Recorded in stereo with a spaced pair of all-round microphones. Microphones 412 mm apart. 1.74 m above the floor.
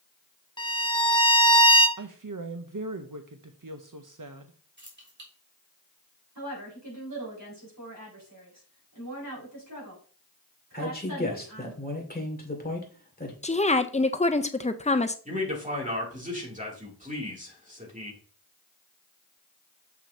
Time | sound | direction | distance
0.6 | a violin | 10° left (ahead or behind) | 0.9 m
2.0 | a woman speaking | 50° right (ahead or behind) | 0.6 m
4.8 | keys jangling | 25° right (ahead or behind) | 2.5 m
6.3 | a woman speaking | 50° right (ahead or behind) | 4.5 m
10.7 | a man speaking | 20° left (ahead or behind) | 2 m
13.4 | a woman speaking | 15° left (ahead or behind) | 0.5 m
15.2 | a man speaking | 20° right (ahead or behind) | 2.5 m